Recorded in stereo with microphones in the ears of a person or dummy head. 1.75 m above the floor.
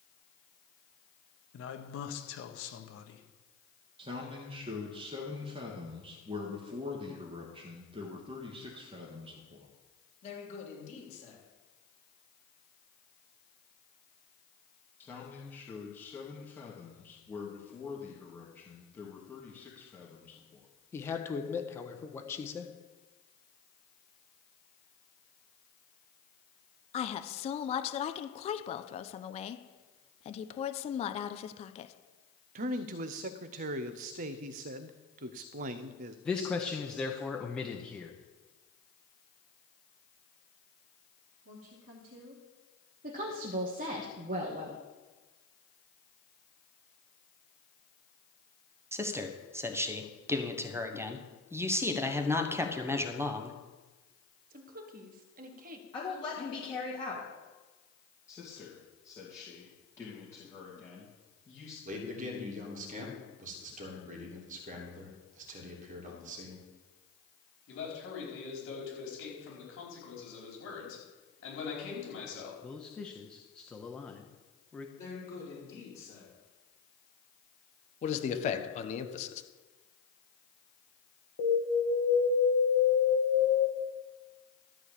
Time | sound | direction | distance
1.5 | a man speaking | 75° left (ahead or behind) | 1.3 m
4.0 | a man speaking | 30° right (ahead or behind) | 1.6 m
10.2 | a man speaking | 40° left (ahead or behind) | 4 m
15.0 | a man speaking | 15° left (ahead or behind) | 2 m
20.9 | a man speaking | 15° left (ahead or behind) | 1.3 m
26.9 | a woman speaking | 40° left (ahead or behind) | 0.8 m
32.5 | a man speaking | 45° right (ahead or behind) | 0.7 m
36.2 | a man speaking | 5° left (ahead or behind) | 0.9 m
41.5 | a woman speaking | 85° right | 2.5 m
43.0 | a woman speaking | 50° right (ahead or behind) | 1.4 m
48.9 | a man speaking | 15° right (ahead or behind) | 1.2 m
54.5 | a woman speaking | 50° right (ahead or behind) | 1.5 m
55.9 | a woman speaking | 30° left (ahead or behind) | 3 m
58.3 | a man speaking | 15° left (ahead or behind) | 2.5 m
61.9 | a man speaking | 45° right (ahead or behind) | 3 m
67.7 | a man speaking | 80° left | 5 m
72.6 | a man speaking | 5° left (ahead or behind) | 0.9 m
75.0 | a man speaking | 35° left (ahead or behind) | 4.5 m
78.0 | a man speaking | 40° left (ahead or behind) | 1.3 m
81.4 | an alarm | 75° left (ahead or behind) | 2.0 m